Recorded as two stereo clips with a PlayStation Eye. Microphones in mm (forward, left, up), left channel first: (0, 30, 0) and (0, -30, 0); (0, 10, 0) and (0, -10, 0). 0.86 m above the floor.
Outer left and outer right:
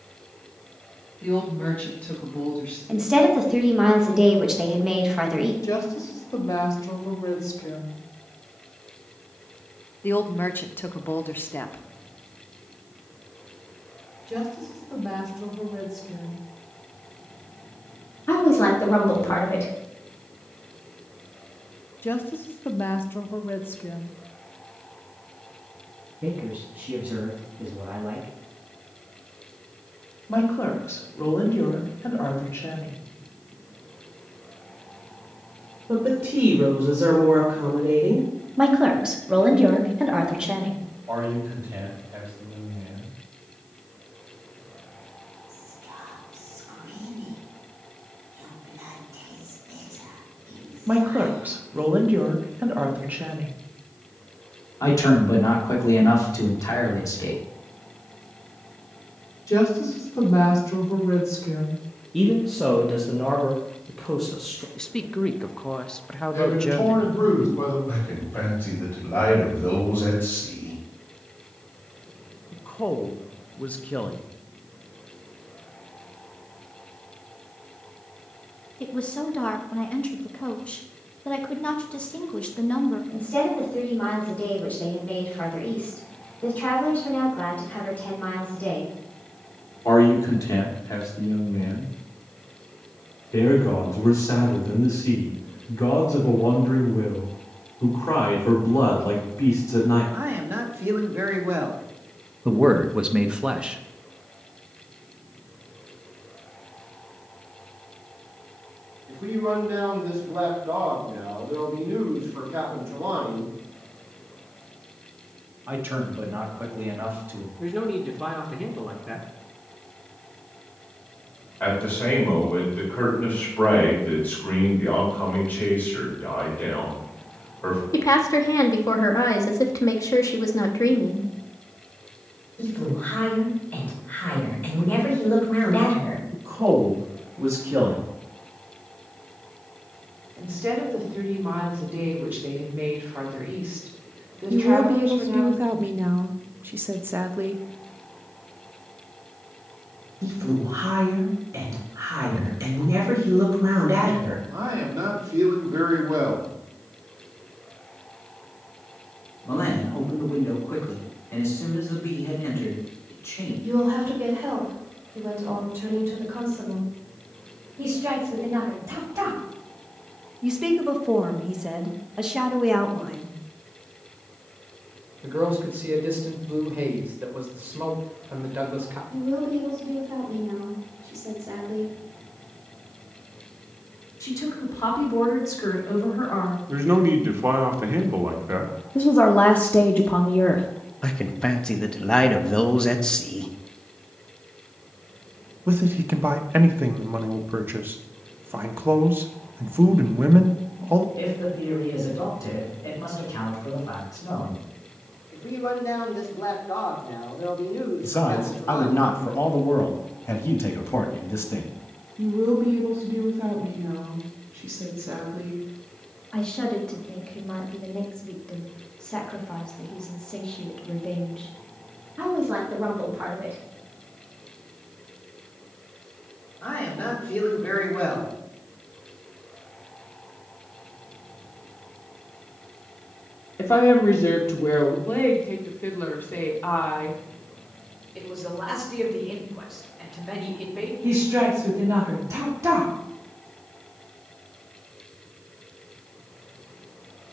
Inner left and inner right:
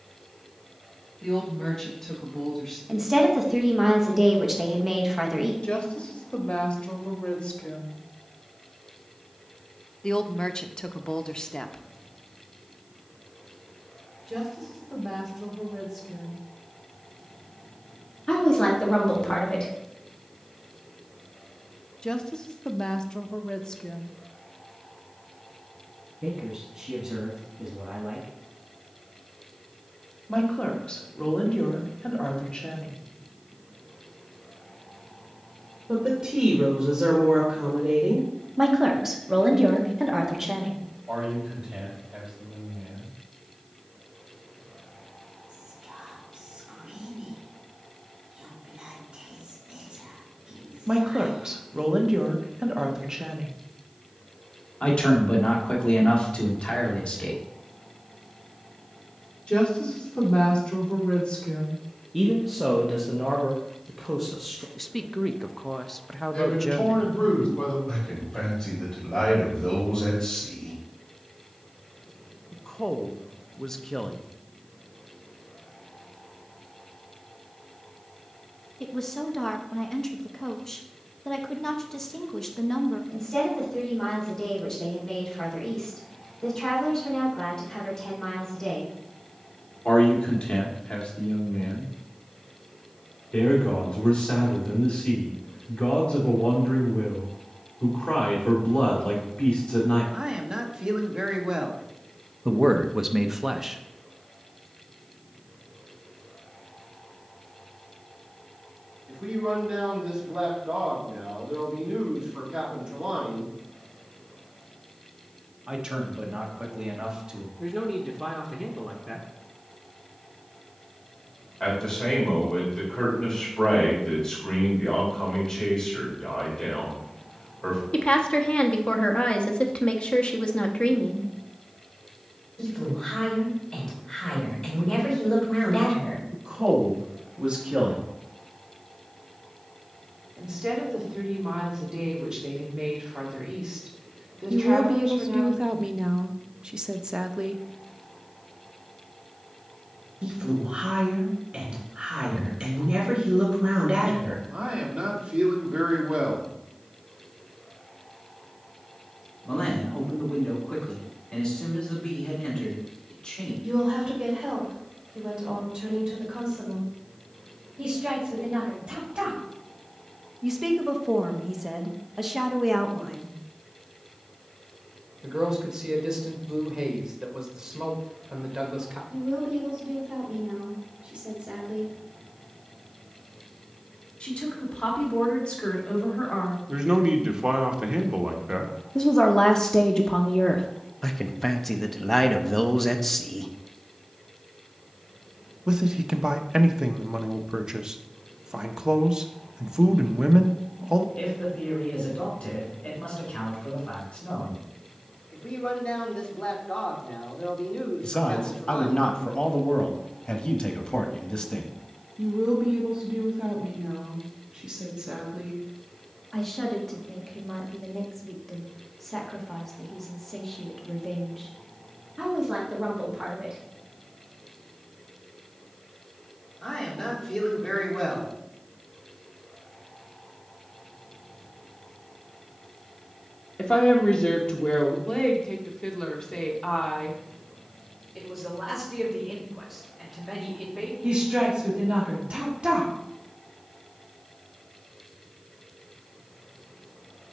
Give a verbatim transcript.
The old merchant took a bolder step. Instead of the thirty miles a day which they had made farther east. Justice is the maximum of redskin. The old merchant took a bolder step. Justice is the maximum of a redskin. I always liked the rumble part of it. Justice is the master of a redskin. Bakers, she observed, is what I like. My clerks, Roland Urich and Arthur Channing. But the tea roses are more accommodating. My clerks, Roland Urich and Arthur Channing. Are you content, excellent man? Stop screaming. Your blood tastes bitter. My clerks, Roland Urich and Arthur Channing. I turned, but not quickly enough to entirely escape. Justice is the master of a redskin. Even so does the Narber Lycosa. You speak Greek, of course, but how about German? Torn and bruised by the... I can fancy the delight of those at sea. The cold was killing. It was so dark when I entered the coach that I could not distinguish the number. Instead of the thirty miles a day which they had made farther east, the travelers were now glad to cover ten miles a day. Are you content? Asked the young man. Air gods were sadder than the sea, gods of a wandering will, who cried for blood like beasts at night. I am not feeling very well. The Word was made flesh. If we run down this black dog now, there'll be news for Captain Trelawney. I turned, but not quickly enough to... There's no need to fly off the handle like that. At the same moment, the curtain of spray that screened the oncoming chaser died down. Her... She passed her hand before her eyes as if to make sure she was not dreaming. He flew higher and higher, and whenever he looked round at her... The cold was killing. Instead of the thirty miles a day which they had made farther east, the you won't be able to do without me now, she said sadly. He flew higher and higher, and whenever he looked round at her... I am not feeling very well. Milan opened the window quickly, and as soon as the bee had entered, it changed. You will have to get help, he went on, turning to the constable. He strikes with another tap tap. You speak of a form, he said, a shadowy outline. The girls could see a distant blue haze that was the smoke from the Douglas Cup. You will be able to do without me now, she said sadly. She took her poppy-bordered skirt over her arm. There's no need to fly off the handle like that. This was our last stage upon the earth. I can fancy the delight of those at sea. With it he can buy anything the money will purchase. Fine clothes, and food and women, all... If the theory is adopted, it must account for the facts known. If we run down this black dog now, there'll be news. Besides, I would not for all the world have you take a part in this thing. You will be able to do without me now, she said sadly. I shuddered to think who might be the next victim, sacrificed for his insatiate revenge. I always liked the rumble part of it. I am not feeling very well. If I am reserved to wear a leg, take the fiddler, say I. It was the last day of the inquest, and to many it made... He strikes with the knocker, tap tap.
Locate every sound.
1.2 s a woman speaking: 25° left (ahead or behind), 1.4 m
2.9 s a woman speaking: 10° right (ahead or behind), 1.2 m
5.6 s a woman speaking: 70° left (ahead or behind), 1.3 m
10.0 s a woman speaking: 35° left (ahead or behind), 0.5 m
14.3 s a woman speaking: 5° right (ahead or behind), 2.5 m
18.3 s a woman speaking: 45° left (ahead or behind), 1.6 m
22.0 s a woman speaking: 35° left (ahead or behind), 0.6 m
26.2 s a man speaking: 35° right (ahead or behind), 1.5 m
30.3 s a woman speaking: 50° left (ahead or behind), 1.5 m
35.9 s a woman speaking: 45° right (ahead or behind), 1.2 m
38.6 s a woman speaking: 15° right (ahead or behind), 1.4 m
41.1 s a man speaking: 60° right (ahead or behind), 3.5 m
45.5 s whispering: 65° right (ahead or behind), 3.5 m
50.9 s a woman speaking: 25° right (ahead or behind), 1.0 m
54.8 s a man speaking: 70° left (ahead or behind), 1.6 m
59.5 s a woman speaking: 65° left (ahead or behind), 2 m
62.1 s a man speaking: 5° left (ahead or behind), 0.8 m
64.8 s a woman speaking: 15° left (ahead or behind), 0.5 m
66.3 s a man speaking: 60° left (ahead or behind), 2.5 m
67.9 s a man speaking: 35° left (ahead or behind), 4 m
72.5 s a woman speaking: 25° left (ahead or behind), 0.6 m
78.8 s a woman speaking: 20° left (ahead or behind), 0.6 m
83.1 s a woman speaking: 30° left (ahead or behind), 3 m
89.8 s a man speaking: 70° left (ahead or behind), 1.7 m
93.3 s a man speaking: 65° left (ahead or behind), 2.5 m
100.1 s a man speaking: 40° right (ahead or behind), 0.9 m
102.5 s a man speaking: 20° right (ahead or behind), 0.6 m
109.1 s a man speaking: 45° right (ahead or behind), 2.5 m
115.7 s a man speaking: 35° right (ahead or behind), 1.3 m
117.6 s a man speaking: 5° right (ahead or behind), 0.9 m
121.6 s a man speaking: 30° left (ahead or behind), 3.5 m
127.9 s a woman speaking: 65° left (ahead or behind), 0.9 m
132.6 s a woman speaking: 35° left (ahead or behind), 4 m
136.3 s a woman speaking: 55° right (ahead or behind), 2.0 m
140.4 s a woman speaking: 30° right (ahead or behind), 2.5 m
144.5 s a woman speaking: 35° right (ahead or behind), 0.6 m
150.2 s a woman speaking: 65° right (ahead or behind), 2.5 m
154.5 s a man speaking: 75° right (ahead or behind), 1.8 m
159.4 s a man speaking: 50° left (ahead or behind), 3 m
163.6 s a woman speaking: 40° right (ahead or behind), 3.5 m
167.8 s a woman speaking: 70° right (ahead or behind), 3 m
170.4 s a woman speaking: 10° right (ahead or behind), 0.9 m
175.2 s a man speaking: 40° right (ahead or behind), 1.3 m
179.1 s a woman speaking: 75° right (ahead or behind), 2 m
184.2 s a woman speaking: 70° left (ahead or behind), 1.7 m
186.7 s a man speaking: 45° right (ahead or behind), 0.9 m
188.9 s a woman speaking: 30° left (ahead or behind), 0.6 m
191.0 s a man speaking: 15° left (ahead or behind), 0.6 m
195.7 s a man speaking: 40° right (ahead or behind), 0.6 m
201.2 s a man speaking: 80° left, 3.5 m
205.3 s a man speaking: 60° left (ahead or behind), 1.2 m
208.0 s a man speaking: 45° left (ahead or behind), 0.9 m
212.2 s a woman speaking: 45° right (ahead or behind), 1.2 m
216.3 s a woman speaking: 15° left (ahead or behind), 1.5 m
222.2 s a woman speaking: 35° right (ahead or behind), 1.3 m
226.6 s a man speaking: 30° left (ahead or behind), 2.5 m
233.6 s a woman speaking: 55° left (ahead or behind), 0.7 m
235.1 s a woman speaking: 35° left (ahead or behind), 1.0 m
238.2 s a man speaking: 5° right (ahead or behind), 2 m
241.0 s a woman speaking: 55° right (ahead or behind), 2 m